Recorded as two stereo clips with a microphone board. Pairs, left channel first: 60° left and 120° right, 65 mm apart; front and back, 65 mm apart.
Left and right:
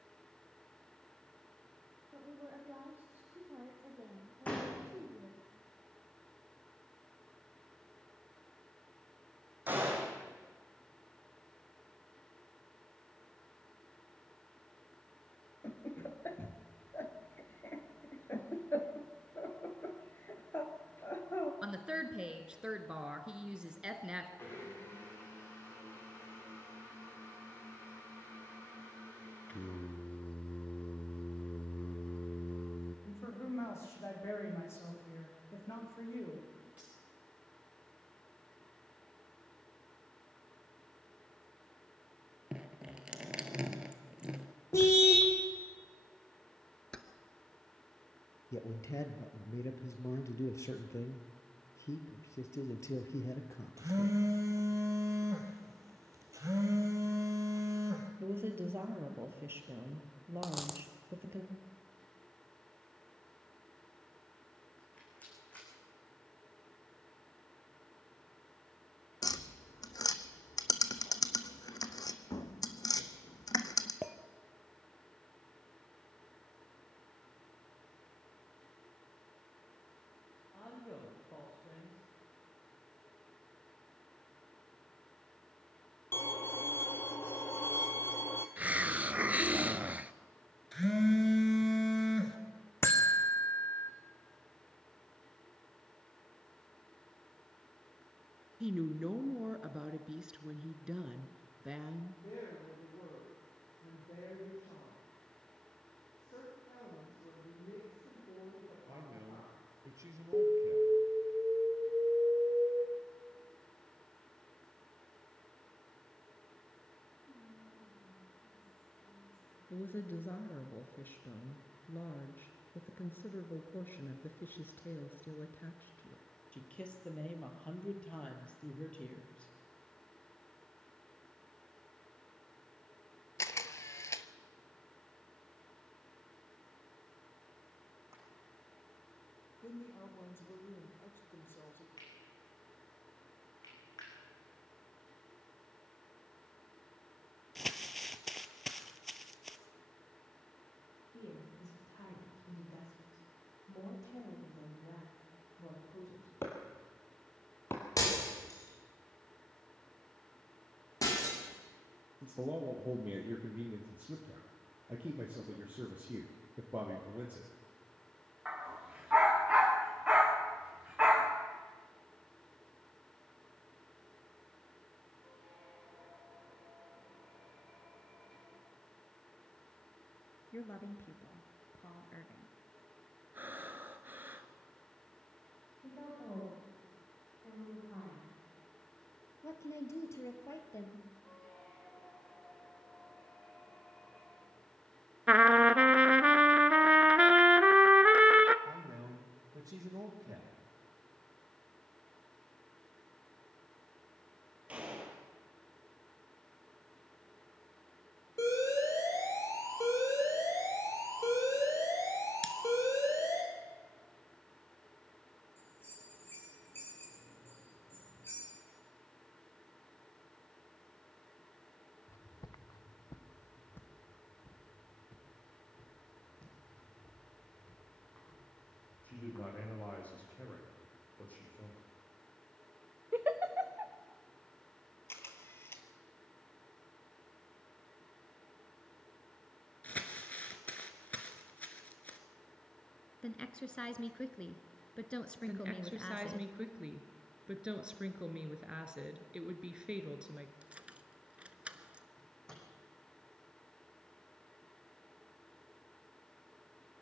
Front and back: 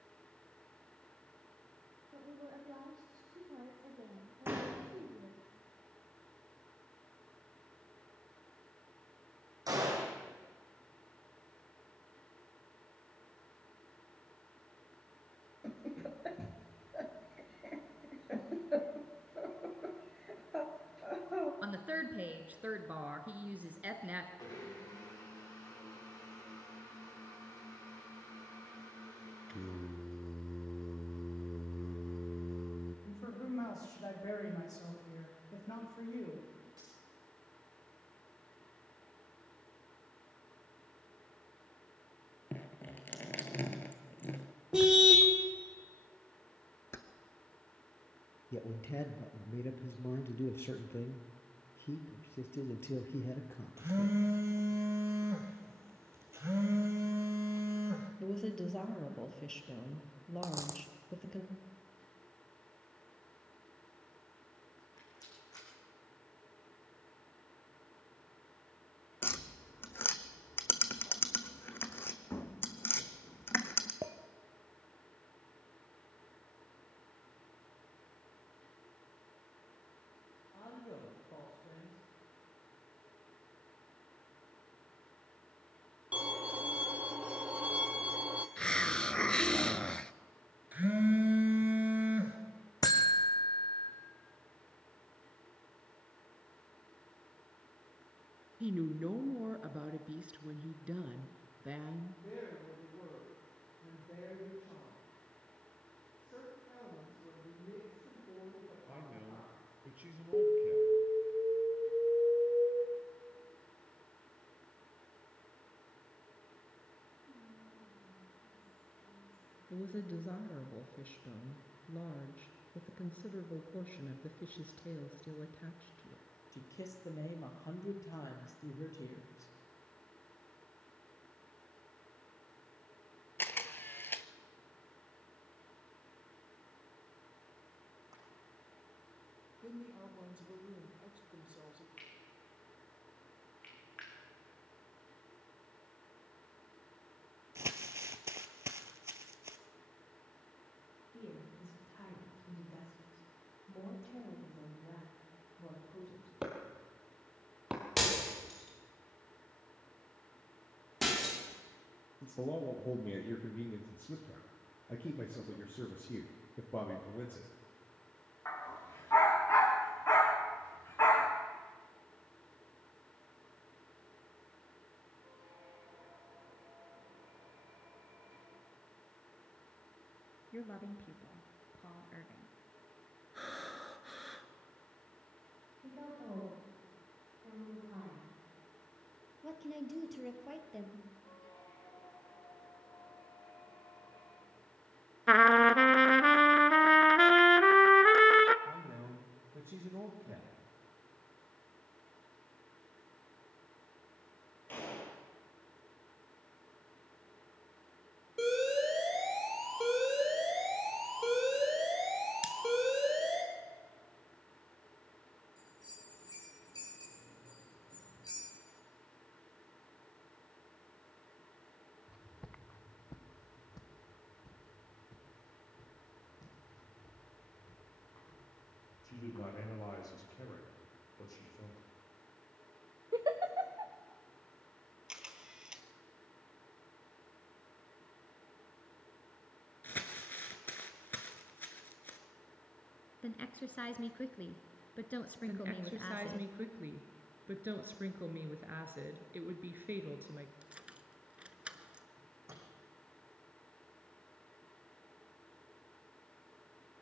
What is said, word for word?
But we were obliged to tell it again every two years. On the third page, third bar, he uses F N F. And for whom else should I bury myself here, if not for you? Yet when Tad Butler made up his mind to do a certain thing, he persisted until he had accomplished it. It was a desirable fishbone, large, with a good... He knew no more about a beast when he'd done than... There were the words, and there the song. Certain elements were remixed and forged upon I know, but she's an old cat. It was a desirable fishbone, large, with a considerable portion of the fish's tail still attached to it. She kissed the name a hundred times through her tears. Then the outlines of a room etched themselves at Here was a tyrant in the desert, more terrible than death, more potent. Since the law won't hold me at your convenience in Smithtown, I keep myself at your service here, if Bobby permits it. Your loving pupil, Paul Irving. He felt old, and a little tired. What can I do to requite them? I know, but she's an old cat. She did not analyze his character, but she felt it. Then exercise me quickly, but don't sprinkle then me with acid. Exercise me quickly, but don't sprinkle me with acid. It would be fatal to my...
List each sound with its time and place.
2.1 s a woman speaking: straight behind, 3.5 m
4.5 s a door slam: 130° left, 4.5 m
9.7 s a gunshot: straight behind, 4.5 m
15.6 s laughter: 90° left, 1.5 m
21.6 s a woman speaking: 175° right, 1.7 m
24.4 s a blender: 10° left, 9.5 m
29.5 s singing: 75° left, 1.1 m
33.0 s a man speaking: 15° left, 7 m
36.8 s cutlery clinking: 175° left, 6.5 m
42.5 s dripping: 50° right, 1.5 m
44.7 s a car horn: 100° left, 3 m
46.9 s keys jangling: 10° right, 1.2 m
48.5 s a man speaking: 40° left, 2.5 m
53.8 s a phone buzzing: 140° right, 2.5 m
58.2 s a woman speaking: 80° right, 2.5 m
60.4 s a dropped coin: 155° left, 1.3 m
64.8 s a rattle: 5° right, 5.5 m
69.2 s tapping: 50° left, 0.9 m
74.0 s a clink: 155° left, 1.2 m
80.5 s a man speaking: 5° left, 5.5 m
86.1 s a violin: 110° left, 1.2 m
88.6 s a hiss: 70° right, 0.5 m
90.7 s a phone buzzing: 145° left, 1.9 m
92.8 s a buzzer: 10° left, 1.6 m
98.6 s a woman speaking: 170° right, 1.1 m
102.2 s a woman speaking: 60° left, 6.5 m
108.9 s a man speaking: 120° right, 2.5 m
110.3 s an alarm: 80° right, 1.9 m
117.3 s whispering: 130° left, 7 m
119.7 s a woman speaking: 45° left, 1.5 m
126.5 s a man speaking: 10° right, 2.5 m
133.4 s a camera shutter: 45° left, 0.7 m
138.1 s crushing: 165° right, 7 m
139.6 s a woman speaking: 110° left, 3 m
142.0 s cutlery clinking: 65° left, 4.5 m
147.6 s crumpling: 150° left, 1.1 m
151.1 s a woman speaking: 50° left, 8 m
156.4 s chopping: 105° left, 3 m
158.0 s breaking glass: 90° left, 7.5 m
162.2 s a man speaking: 55° right, 2.5 m
168.4 s a dog barking: 45° right, 5 m
175.2 s a squeak: 145° left, 7 m
180.5 s a woman speaking: 40° left, 1.4 m
183.3 s breathing: 90° right, 1.1 m
185.8 s a woman speaking: 130° left, 9 m
189.4 s a woman speaking: 90° left, 2.5 m
191.2 s a squeak: 10° right, 5 m
195.3 s a trumpet: 80° right, 0.6 m
198.7 s a man speaking: 140° right, 4.5 m
204.7 s a gunshot: 55° right, 3 m
208.4 s an alarm: 90° left, 3.5 m
212.4 s scissors: 125° left, 1.4 m
215.6 s a bell: 5° left, 6 m
222.1 s footsteps: 105° left, 1.0 m; by 230.0 s 20° right, 9.5 m
229.0 s a man speaking: 5° right, 5.5 m
233.1 s a giggle: straight behind, 1.9 m
235.1 s a camera shutter: 105° left, 1.4 m
239.8 s crumpling: 20° left, 1.5 m
243.2 s a woman speaking: 10° left, 1.1 m
245.5 s a woman speaking: straight behind, 1.7 m
250.6 s keys jangling: 145° right, 0.8 m
252.2 s a microwave: 140° left, 4.5 m